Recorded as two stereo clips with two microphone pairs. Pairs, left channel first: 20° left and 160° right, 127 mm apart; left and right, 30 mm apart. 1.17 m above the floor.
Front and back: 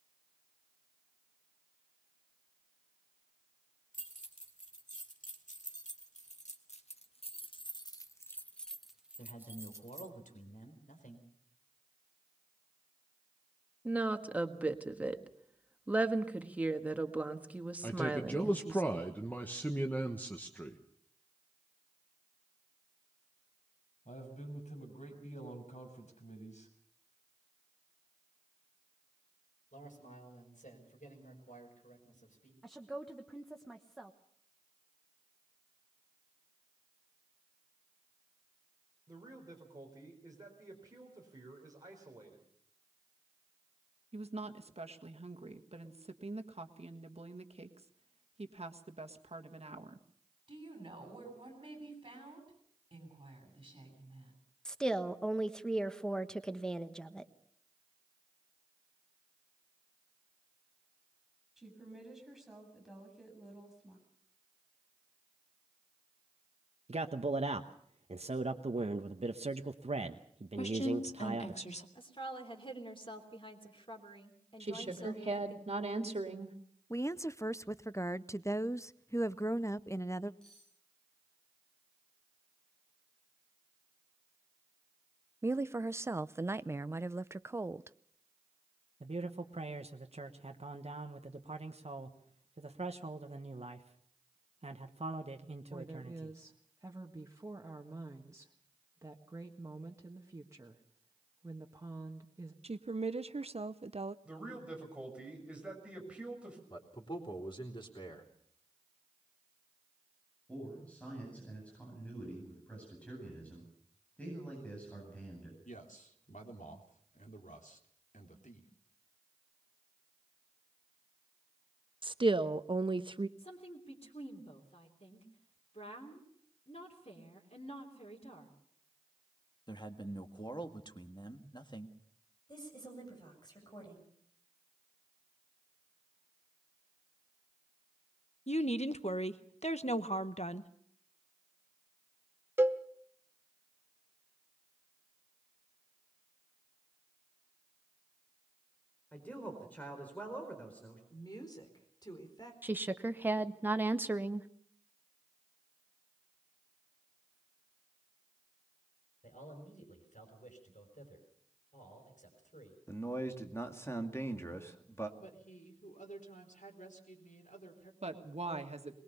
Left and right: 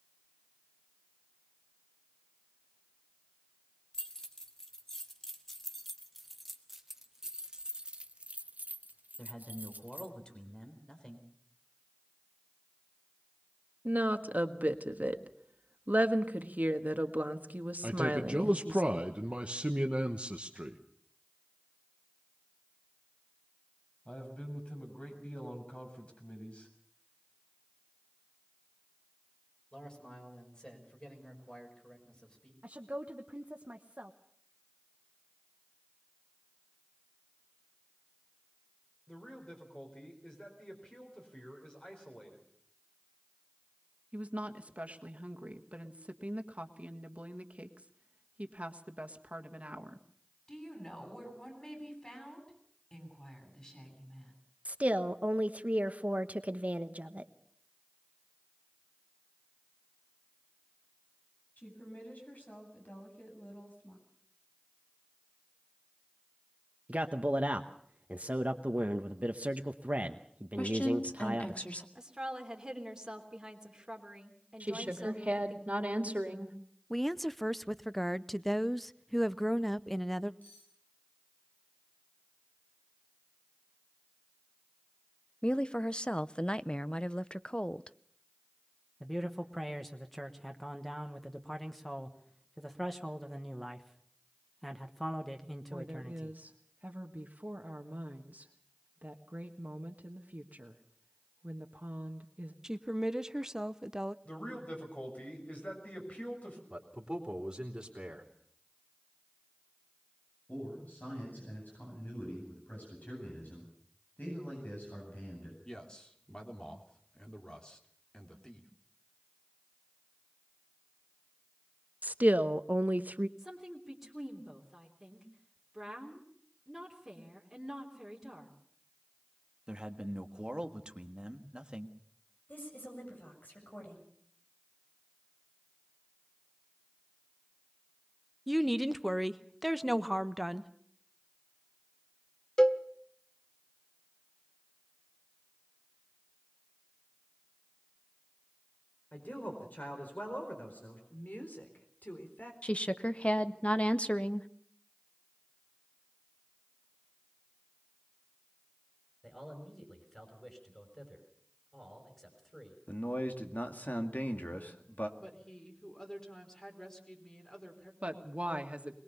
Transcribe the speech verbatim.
There had been no quarrel between them, nothing. Not a bit of it. Levin could hear that Oblonsky was I smiling. I take a jealous pride in my simian ancestry. I have been with him a great deal on conference committees. Lara smiled and said, forgetting her acquired correctness of speech, I shall go to the princess myself. The real difficulty is that the appeal to fear is isolated. He was not especially hungry, but in sipping the coffee and nibbling the cakes, he passed the best part of an hour. Do you know where one may be found? Inquired the Shaggy Man. Still, only three or four took advantage of it. She permitted herself a delicate little smile. He got the bullet out and sewed up the wound with a bit of surgical thread he'd been Questions using to tie up. Exercise. Estrella had hidden herself behind some shrubbery. And she shook her head, not answering. We answer first with regard to those who have grown up in another... Merely for herself, the nightmare might have left her cold. The beautiful prayers of the church had gone down with the departing soul to the threshold of the new life, and had followed it into For eternity. There is ever before our minds that great moment in the future when the pond is... She permitted herself a delicate... The real difficulty is that the appeal to... But Popopo was in despair. For science and its continuity with Presbyterianism, days like this are banned. Yes, by the moth and the rust and the thief. Still, only three... Something between both, I think. Brown, not fair, and not very dark. There had been no quarrel between them, nothing. This is a LibriVox recording. You needn't worry. There's no harm done. I do hope the child is well over those notes. Music to effect. She shook her head, not answering. They all immediately felt a wish to go thither, all except three. The noise did not sound dangerous, but... But he, who other times had rescued me in other... Per but why has it...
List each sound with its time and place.
3.9 s keys jangling: 20° left, 2.5 m; by 10.1 s 100° right, 1.4 m
9.2 s a man speaking: 25° left, 3.5 m
13.8 s a woman speaking: 80° right, 1.5 m
17.8 s a man speaking: 55° right, 1.3 m
24.1 s a man speaking: 45° left, 6 m
29.7 s a man speaking: 35° left, 6.5 m
32.6 s a woman speaking: 70° right, 1.2 m
39.1 s a man speaking: 140° left, 4 m
44.1 s a woman speaking: 125° right, 1.6 m
50.5 s a woman speaking: 155° left, 8 m
54.6 s a woman speaking: 65° right, 1.2 m
61.6 s a woman speaking: 115° left, 7 m
66.9 s a man speaking: 125° right, 0.9 m
70.6 s a woman speaking: 55° left, 2 m
72.0 s a woman speaking: 25° right, 3 m
74.6 s a woman speaking: 125° right, 2 m
76.9 s a woman speaking: straight ahead, 0.5 m
80.4 s cutlery clinking: 110° left, 10 m
85.4 s a woman speaking: 140° left, 0.6 m
89.0 s a man speaking: 175° left, 1.3 m
95.7 s a woman speaking: 90° right, 1.4 m
102.6 s a woman speaking: 155° right, 0.8 m
104.2 s a man speaking: 120° left, 6.5 m
106.7 s a man speaking: 25° right, 3.5 m
110.5 s a man speaking: 100° left, 9 m
115.7 s a man speaking: 30° left, 3 m
122.0 s a woman speaking: 110° right, 0.9 m
123.4 s a woman speaking: 10° right, 3.5 m
129.7 s a man speaking: 30° right, 1.6 m
132.5 s a woman speaking: 80° left, 8 m
138.5 s a woman speaking: 5° right, 1.0 m
142.6 s a cowbell: 140° left, 1.0 m
149.1 s a man speaking: 100° left, 4 m
151.1 s a woman speaking: 80° left, 4.5 m
152.6 s a woman speaking: 130° left, 0.9 m
159.2 s a man speaking: 15° left, 5 m
162.9 s a man speaking: 95° left, 2 m
165.2 s a woman speaking: 20° left, 4.5 m
168.0 s a woman speaking: 130° right, 1.9 m